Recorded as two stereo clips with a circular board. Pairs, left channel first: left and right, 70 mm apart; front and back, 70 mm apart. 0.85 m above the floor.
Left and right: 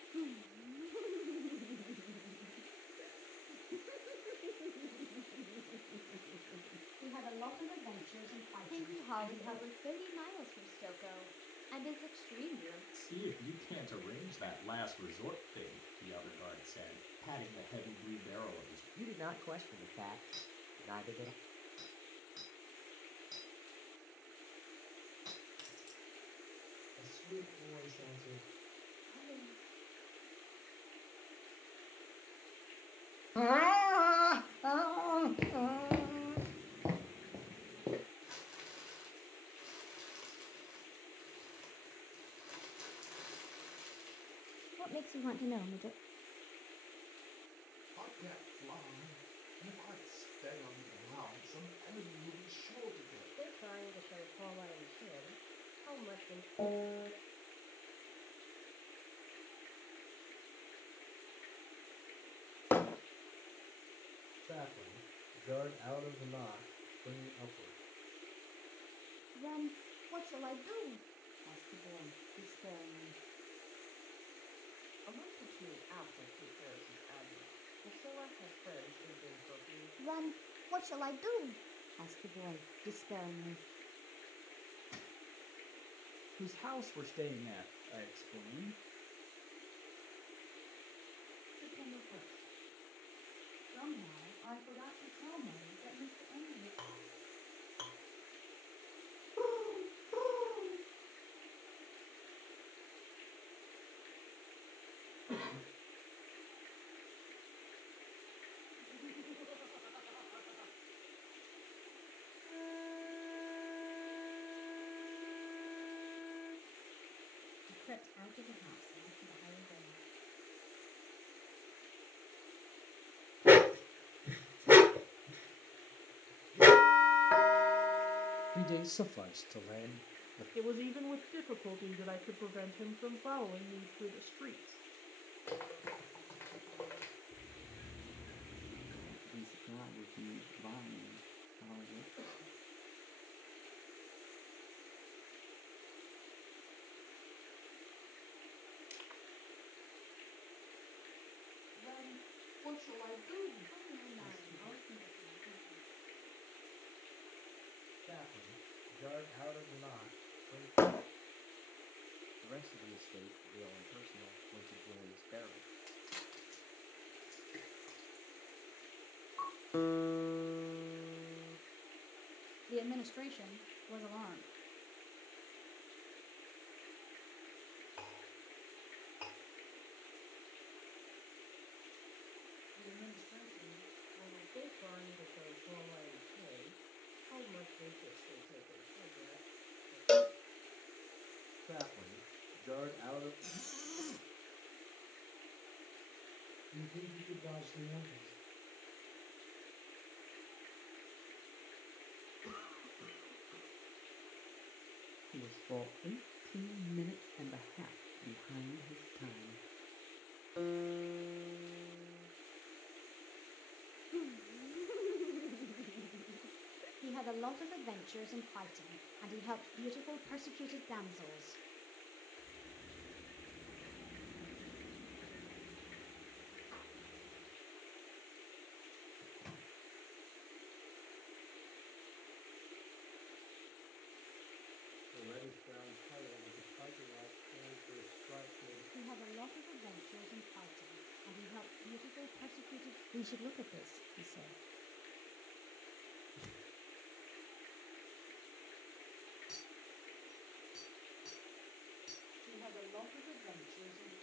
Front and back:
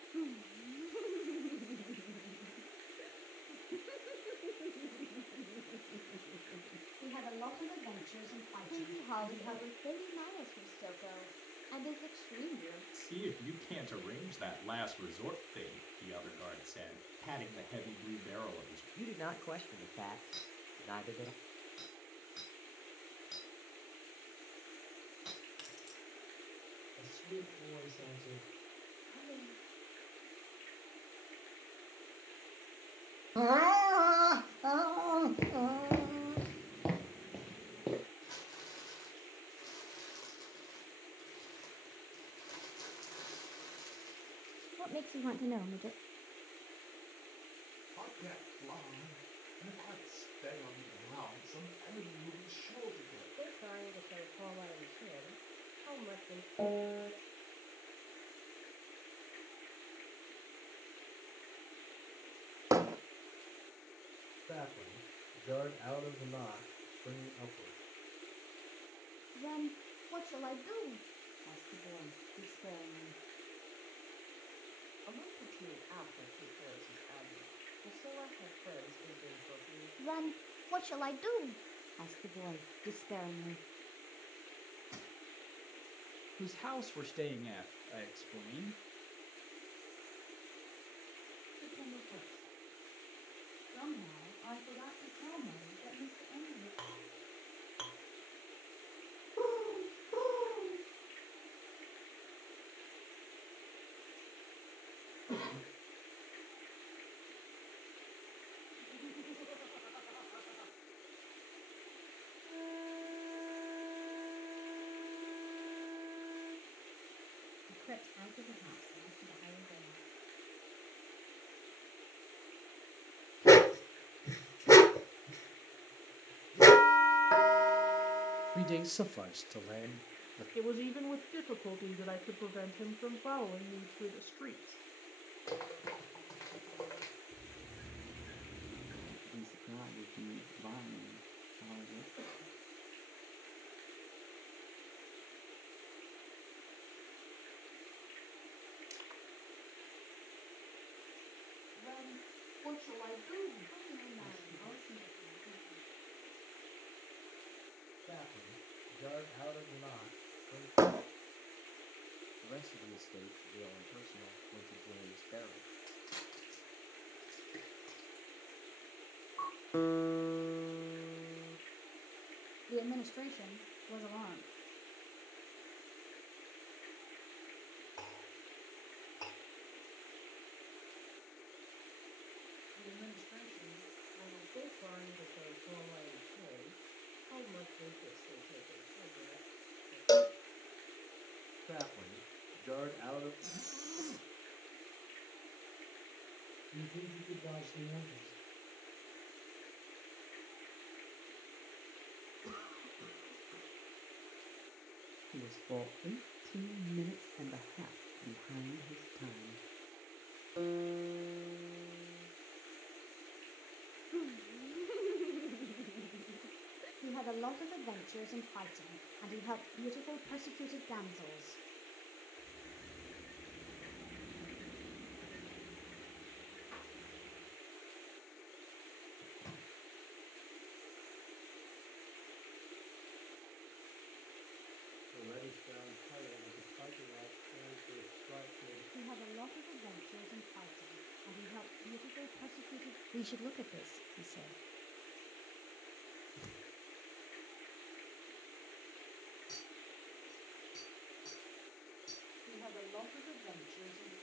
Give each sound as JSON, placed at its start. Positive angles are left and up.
{"t": 0.1, "sound": "laughter", "azimuth_deg": -85, "distance_m": 0.7}
{"t": 7.0, "sound": "a woman speaking", "azimuth_deg": -30, "distance_m": 4.5}
{"t": 8.7, "sound": "a woman speaking", "azimuth_deg": 10, "distance_m": 1.3}
{"t": 12.9, "sound": "a man speaking", "azimuth_deg": 95, "distance_m": 1.6}
{"t": 19.0, "sound": "a man speaking", "azimuth_deg": -65, "distance_m": 0.9}
{"t": 20.3, "sound": "a clink", "azimuth_deg": -90, "distance_m": 3.0}
{"t": 25.6, "sound": "keys jangling", "azimuth_deg": -90, "distance_m": 2.0}
{"t": 27.0, "sound": "a woman speaking", "azimuth_deg": -60, "distance_m": 4.5}
{"t": 33.4, "sound": "crying", "azimuth_deg": 160, "distance_m": 0.7}
{"t": 35.4, "sound": "footsteps", "azimuth_deg": 0, "distance_m": 1.1}
{"t": 38.2, "sound": "crumpling", "azimuth_deg": -15, "distance_m": 2.5}
{"t": 44.8, "sound": "a woman speaking", "azimuth_deg": 130, "distance_m": 0.6}
{"t": 48.0, "sound": "a man speaking", "azimuth_deg": -65, "distance_m": 3.0}
{"t": 53.4, "sound": "a woman speaking", "azimuth_deg": 160, "distance_m": 1.2}
{"t": 56.6, "sound": "a piano", "azimuth_deg": 80, "distance_m": 2.5}
{"t": 62.7, "sound": "hammering", "azimuth_deg": 145, "distance_m": 0.6}
{"t": 64.5, "sound": "a man speaking", "azimuth_deg": -75, "distance_m": 4.0}
{"t": 69.3, "sound": "a woman speaking", "azimuth_deg": -45, "distance_m": 1.0}
{"t": 75.1, "sound": "a woman speaking", "azimuth_deg": -155, "distance_m": 1.7}
{"t": 80.0, "sound": "a woman speaking", "azimuth_deg": -70, "distance_m": 0.6}
{"t": 84.9, "sound": "crushing", "azimuth_deg": -135, "distance_m": 1.7}
{"t": 86.4, "sound": "a man speaking", "azimuth_deg": -85, "distance_m": 1.1}
{"t": 91.6, "sound": "a woman speaking", "azimuth_deg": -35, "distance_m": 3.5}
{"t": 96.8, "sound": "a clink", "azimuth_deg": -100, "distance_m": 2.0}
{"t": 99.4, "sound": "a bird", "azimuth_deg": 10, "distance_m": 5.0}
{"t": 105.3, "sound": "a cough", "azimuth_deg": -15, "distance_m": 4.0}
{"t": 108.8, "sound": "laughter", "azimuth_deg": -40, "distance_m": 3.5}
{"t": 112.5, "sound": "a flute", "azimuth_deg": 180, "distance_m": 1.2}
{"t": 117.7, "sound": "a woman speaking", "azimuth_deg": 135, "distance_m": 1.1}
{"t": 123.5, "sound": "a dog barking", "azimuth_deg": -35, "distance_m": 0.9}
{"t": 126.7, "sound": "a doorbell", "azimuth_deg": 25, "distance_m": 1.6}
{"t": 128.6, "sound": "a man speaking", "azimuth_deg": 90, "distance_m": 0.7}
{"t": 130.6, "sound": "a woman speaking", "azimuth_deg": -45, "distance_m": 1.0}
{"t": 135.5, "sound": "a rattle", "azimuth_deg": 35, "distance_m": 1.3}
{"t": 137.3, "sound": "a sliding door", "azimuth_deg": 90, "distance_m": 1.1}
{"t": 139.2, "sound": "a man speaking", "azimuth_deg": 130, "distance_m": 0.8}
{"t": 142.2, "sound": "a cough", "azimuth_deg": 40, "distance_m": 3.5}
{"t": 148.9, "sound": "crushing", "azimuth_deg": -140, "distance_m": 2.5}
{"t": 151.8, "sound": "a woman speaking", "azimuth_deg": 70, "distance_m": 3.0}
{"t": 153.7, "sound": "a woman speaking", "azimuth_deg": -30, "distance_m": 2.0}
{"t": 158.1, "sound": "a man speaking", "azimuth_deg": -15, "distance_m": 3.0}
{"t": 160.8, "sound": "hammering", "azimuth_deg": 140, "distance_m": 0.7}
{"t": 162.4, "sound": "a man speaking", "azimuth_deg": -20, "distance_m": 1.0}
{"t": 165.9, "sound": "a crack", "azimuth_deg": 0, "distance_m": 4.5}
{"t": 169.7, "sound": "a guitar", "azimuth_deg": 45, "distance_m": 0.5}
{"t": 172.7, "sound": "a woman speaking", "azimuth_deg": 5, "distance_m": 1.3}
{"t": 178.0, "sound": "a clink", "azimuth_deg": -25, "distance_m": 4.0}
{"t": 182.8, "sound": "a woman speaking", "azimuth_deg": 85, "distance_m": 2.0}
{"t": 184.5, "sound": "a woman speaking", "azimuth_deg": -155, "distance_m": 1.6}
{"t": 190.1, "sound": "a cowbell", "azimuth_deg": 10, "distance_m": 0.5}
{"t": 191.7, "sound": "a man speaking", "azimuth_deg": -105, "distance_m": 1.5}
{"t": 193.4, "sound": "a zipper", "azimuth_deg": 175, "distance_m": 0.7}
{"t": 196.7, "sound": "a man speaking", "azimuth_deg": -5, "distance_m": 3.0}
{"t": 202.4, "sound": "a cough", "azimuth_deg": -155, "distance_m": 2.0}
{"t": 205.3, "sound": "a man speaking", "azimuth_deg": 155, "distance_m": 0.7}
{"t": 210.6, "sound": "a guitar", "azimuth_deg": -160, "distance_m": 1.3}
{"t": 214.1, "sound": "laughter", "azimuth_deg": 75, "distance_m": 0.6}
{"t": 217.0, "sound": "a woman speaking", "azimuth_deg": -5, "distance_m": 1.1}
{"t": 222.4, "sound": "a sliding door", "azimuth_deg": 60, "distance_m": 1.8}
{"t": 229.2, "sound": "a microwave", "azimuth_deg": 5, "distance_m": 0.5}
{"t": 235.1, "sound": "a man speaking", "azimuth_deg": -175, "distance_m": 1.1}
{"t": 238.9, "sound": "a woman speaking", "azimuth_deg": 165, "distance_m": 1.0}
{"t": 243.1, "sound": "a woman speaking", "azimuth_deg": -90, "distance_m": 0.6}
{"t": 246.4, "sound": "tearing paper", "azimuth_deg": 0, "distance_m": 1.2}
{"t": 249.5, "sound": "a clink", "azimuth_deg": -10, "distance_m": 3.5}
{"t": 252.5, "sound": "a woman speaking", "azimuth_deg": -95, "distance_m": 1.9}